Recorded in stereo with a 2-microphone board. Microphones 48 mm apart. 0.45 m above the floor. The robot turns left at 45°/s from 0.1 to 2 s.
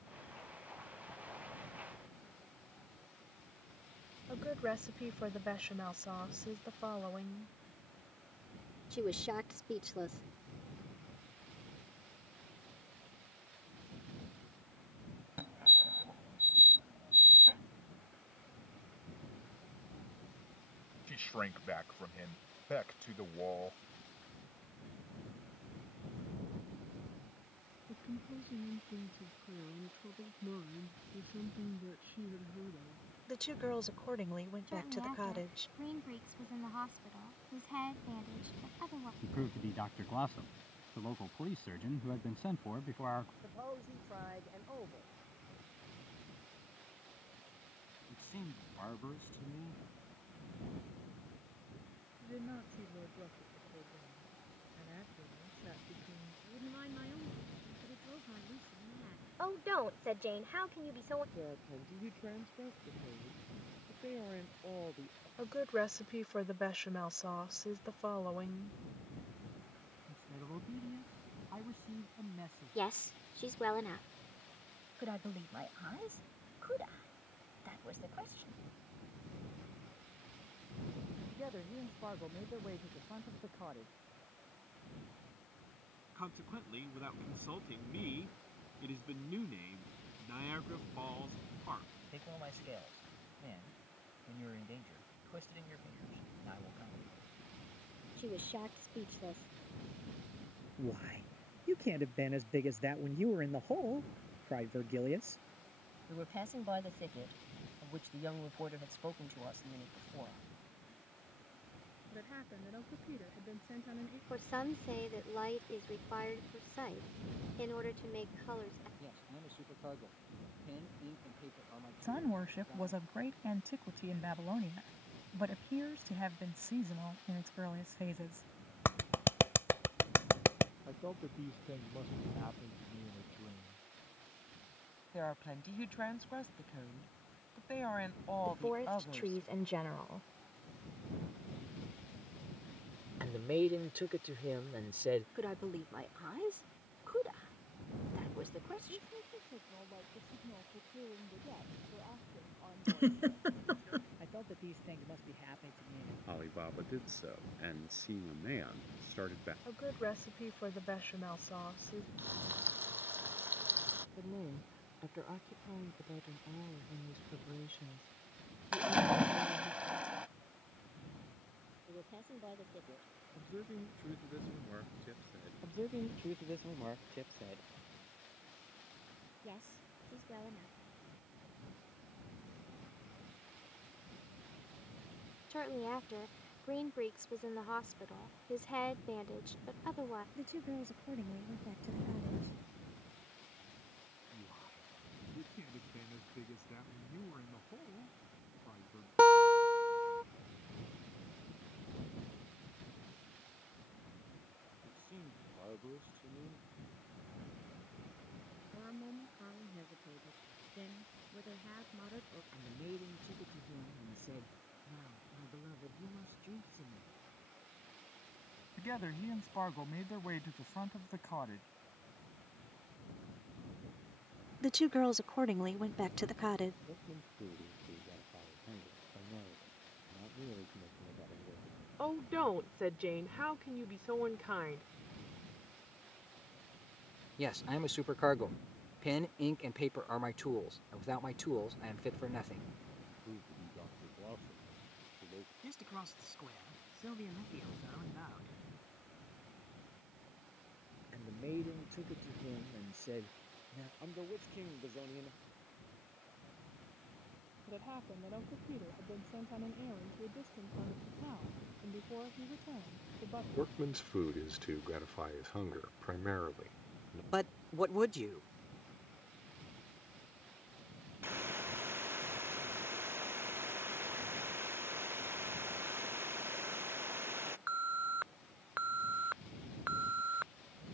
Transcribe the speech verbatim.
A good recipe for the bechamel sauce is the following. She was shocked speechless. She shrank back from him, back to the wall. The composing influence of prayer in Troubled Mind was something that she had heard of. The two girls accordingly went Shortly back to the after, cottage. Green Breeks was in the hospital, his head bandaged, but otherwise... He proved to be Doctor Glossop, the local police surgeon who had been sent for before our... Suppose he tried an oval. It seemed barbarous to me. She did not see Lord Russell before dinner, and at dinner sat between... I wouldn't mind my own opinion, but it drove my Lucy mad. Oh, don't, said Jane. How can you be so... There are plenty who transgress the code, but they aren't all the... A good recipe for the bechamel sauce is the following. Instead of obedience, I received a message. Yes, she's well enough. Could I believe my eyes? Could I? That was the question. Together, he and Spargo made their way to the front of the cottage. Consequently, without consulting me, it has been new named Niagara Falls Park. Take one of my scales, and, when you are in danger, twist it in your fingers, and I will come. She was shocked speechless. Why, you can't have been as big as that when you were in the hole, cried Vergilius. We were passing by the thicket, of which the young reporter had spoken to us a minute before. It had happened that Uncle Peter had been sent on an... For some say that light is required for sight in order to make colors... Yes, I am a supercargo. Pen, ink, and paper are my... Sun worship was of great antiquity in Babylonia, but appears to have been seasonal in its earliest phases. I felt that these things must have been happening to me in a dream. There are plenty who transgress the code, but they are in all the, the forest trees in general. And the maiden took it to him and said, Could I believe my eyes? Could I? That was the question. This was the signal, like the signal for clearing the deck for action on board. I felt that these things must be happening to me. Ali Baba did so, and seeing a man, started back. A good recipe for the bechamel sauce is... At length, after occupying about an hour in these preparations, we were passing by the thicket. Observing the truth of this remark, Tip said. Observing the truth of this remark, Tip said. Yes, she's well enough. Shortly after, Green Breeks was in the hospital, his head bandaged, but otherwise... The two girls accordingly went back to the cottage. Why, you can't have been as big as that when you were in the hole, cried Bert. It seemed barbarous to me. For a moment, Carlin hesitated. Then, with a half-muttered oath, and the maiden took it to him and said, Now, my beloved, you must drink some of it. Together, he and Spargo made their way to the front of the cottage. The two girls accordingly went back to the cottage. Milkman's duty is to gratify his hunger, primarily, not merely to make him a better worker. Oh, don't, said Jane. How can you be so unkind? Yes, I am a supercargo. Pen, ink, and paper are my tools, and without my tools, I am fit for nothing. Proved to be Doctor Glossop, the local... Just across the square, Sylvia met the old fellow and bowed. And the maiden took it to him and said, Now, I'm the Witch King, Bezonian. It had happened that Uncle Peter had been sent on an errand to a distant part of the town, and before he returned, the butler... Workman's food is to gratify his hunger, primarily. No. But what would you?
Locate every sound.
4.3 s a woman speaking: 25° right (ahead or behind)
8.9 s a woman speaking: 20° right (ahead or behind)
15.4 s a fire alarm: 50° right (ahead or behind)
21.1 s a man speaking: 35° left (ahead or behind)
27.9 s a woman speaking: 45° right (ahead or behind)
33.3 s a woman speaking: 15° left (ahead or behind)
34.7 s a woman speaking: 30° right (ahead or behind)
39.2 s a man speaking: 30° left (ahead or behind)
43.4 s a man speaking: 75° right (ahead or behind)
48.1 s a man speaking: 50° left (ahead or behind)
52.2 s a woman speaking: 50° right (ahead or behind)
56.4 s a woman speaking: 45° right (ahead or behind)
59.4 s a woman speaking: 55° right (ahead or behind)
61.4 s a woman speaking: 35° right (ahead or behind)
65.4 s a woman speaking: 10° right (ahead or behind)
70.1 s a man speaking: 60° right (ahead or behind)
72.8 s a woman speaking: 40° left (ahead or behind)
75.0 s a woman speaking: 50° right (ahead or behind)
81.3 s a man speaking: 45° right (ahead or behind)
86.2 s a man speaking: 50° right (ahead or behind)
92.1 s a man speaking: 65° right (ahead or behind)
98.2 s a woman speaking: 45° right (ahead or behind)
100.8 s a man speaking: 75° right (ahead or behind)
106.1 s a woman speaking: 60° right (ahead or behind)
112.1 s a woman speaking: 80° right
114.3 s a woman speaking: 40° left (ahead or behind)
119.0 s a man speaking: 40° right (ahead or behind)
122.0 s a woman speaking: 65° right (ahead or behind)
128.8 s a clap: 65° left (ahead or behind)
130.8 s a man speaking: 35° right (ahead or behind)
135.1 s a woman speaking: 30° left (ahead or behind)
138.4 s a woman speaking: 20° left (ahead or behind)
143.2 s a man speaking: 40° right (ahead or behind)
145.3 s a woman speaking: 40° right (ahead or behind)
148.9 s a woman speaking: 70° right (ahead or behind)
152.8 s a giggle: 75° right (ahead or behind)
154.2 s a man speaking: 65° right (ahead or behind)
156.3 s a man speaking: 85° right
159.7 s a woman speaking: 50° left (ahead or behind)
162.2 s frying: 60° right (ahead or behind)
164.2 s a woman speaking: 45° right (ahead or behind)
168.7 s a splash: 25° right (ahead or behind)
171.9 s a woman speaking: 45° right (ahead or behind)
173.3 s a man speaking: 50° right (ahead or behind)
175.6 s a man speaking: 45° right (ahead or behind)
179.4 s a woman speaking: 60° right (ahead or behind)
185.5 s a woman speaking: 30° left (ahead or behind)
190.3 s a woman speaking: 70° right (ahead or behind)
194.3 s a man speaking: 70° left (ahead or behind)
199.2 s a guitar: 30° right (ahead or behind)
204.8 s a man speaking: 50° right (ahead or behind)
208.7 s a woman speaking: 30° right (ahead or behind)
212.5 s a man speaking: 55° right (ahead or behind)
218.8 s a man speaking: 70° left (ahead or behind)
224.6 s a woman speaking: 5° right (ahead or behind)
226.8 s a man speaking: 45° right (ahead or behind)
232.0 s a woman speaking: 30° right (ahead or behind)
237.4 s a man speaking: 5° right (ahead or behind)
243.1 s a man speaking: 65° right (ahead or behind)
245.6 s a man speaking: 15° right (ahead or behind)
251.1 s a man speaking: 80° right
254.0 s a man speaking: 60° right (ahead or behind)
257.7 s a woman speaking: 80° right
263.5 s a man speaking: 20° right (ahead or behind)
267.3 s a man speaking: 5° right (ahead or behind)
271.2 s a hiss: 60° right (ahead or behind)
277.7 s an alarm: 40° right (ahead or behind)